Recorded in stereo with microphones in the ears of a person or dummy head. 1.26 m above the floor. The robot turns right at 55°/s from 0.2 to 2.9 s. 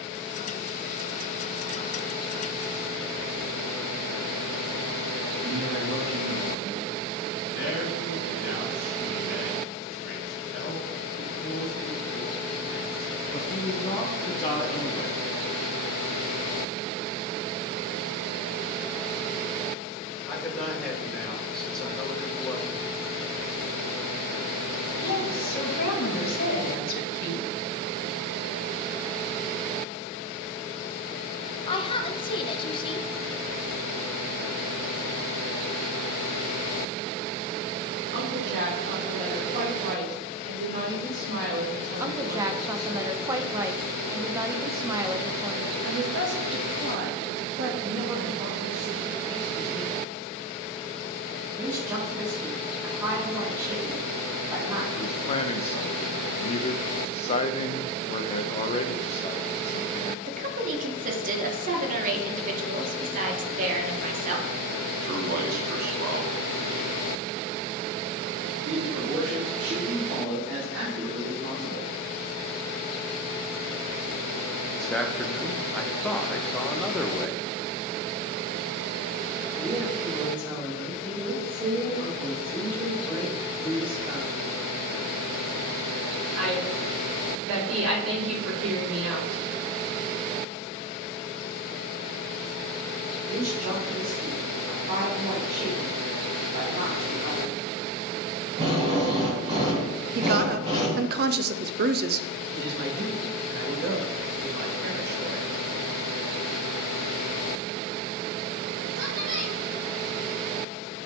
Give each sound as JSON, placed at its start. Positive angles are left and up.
{"t": 5.4, "sound": "a woman speaking", "side_deg": -80, "distance_m": 2.0}
{"t": 7.5, "sound": "a man speaking", "side_deg": 75, "distance_m": 2.0}
{"t": 13.3, "sound": "a man speaking", "side_deg": 20, "distance_m": 0.8}
{"t": 20.3, "sound": "a man speaking", "side_deg": 0, "distance_m": 1.8}
{"t": 25.0, "sound": "a woman speaking", "side_deg": 55, "distance_m": 1.6}
{"t": 31.7, "sound": "a woman speaking", "side_deg": 30, "distance_m": 0.7}
{"t": 38.1, "sound": "a woman speaking", "side_deg": -35, "distance_m": 3.5}
{"t": 42.0, "sound": "a woman speaking", "side_deg": -10, "distance_m": 0.6}
{"t": 45.8, "sound": "a woman speaking", "side_deg": -75, "distance_m": 1.3}
{"t": 47.8, "sound": "a man speaking", "side_deg": -15, "distance_m": 1.4}
{"t": 51.6, "sound": "a woman speaking", "side_deg": -15, "distance_m": 2.0}
{"t": 55.0, "sound": "a man speaking", "side_deg": 40, "distance_m": 0.6}
{"t": 60.3, "sound": "a woman speaking", "side_deg": -55, "distance_m": 1.4}
{"t": 65.0, "sound": "a man speaking", "side_deg": -60, "distance_m": 1.3}
{"t": 68.6, "sound": "a man speaking", "side_deg": -80, "distance_m": 2.5}
{"t": 74.7, "sound": "a man speaking", "side_deg": 10, "distance_m": 0.6}
{"t": 79.6, "sound": "a woman speaking", "side_deg": -25, "distance_m": 2.0}
{"t": 86.4, "sound": "a woman speaking", "side_deg": -75, "distance_m": 2.5}
{"t": 93.3, "sound": "a woman speaking", "side_deg": -40, "distance_m": 2.5}
{"t": 98.6, "sound": "a drill", "side_deg": -30, "distance_m": 3.0}
{"t": 100.2, "sound": "a woman speaking", "side_deg": -65, "distance_m": 0.5}
{"t": 102.5, "sound": "a man speaking", "side_deg": -75, "distance_m": 1.7}
{"t": 108.9, "sound": "a woman speaking", "side_deg": -75, "distance_m": 3.0}